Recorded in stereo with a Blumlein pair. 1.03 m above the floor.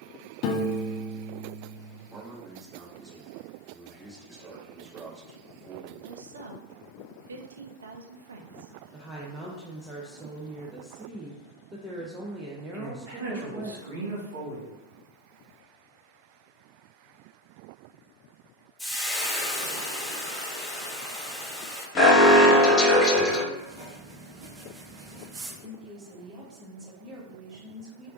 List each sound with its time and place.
0.4 s a piano: 40° left, 0.6 m
2.1 s a man speaking: 15° right, 1.8 m
6.0 s a woman speaking: 70° right, 0.7 m
8.9 s a woman speaking: 10° right, 0.7 m
12.7 s a man speaking: 60° right, 1.6 m
18.8 s frying: 5° left, 1.7 m
21.9 s an alarm: 30° left, 1.3 m
23.5 s writing: 35° right, 1.3 m
25.6 s a woman speaking: 35° right, 1.7 m